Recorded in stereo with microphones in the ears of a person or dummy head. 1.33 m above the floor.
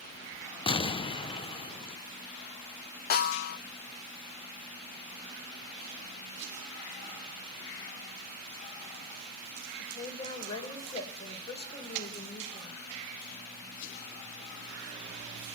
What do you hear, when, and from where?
0.7 s an explosion: 25° left (ahead or behind), 0.6 m
3.1 s a snare drum: 45° left (ahead or behind), 1.2 m
9.8 s a woman speaking: 30° left (ahead or behind), 4.5 m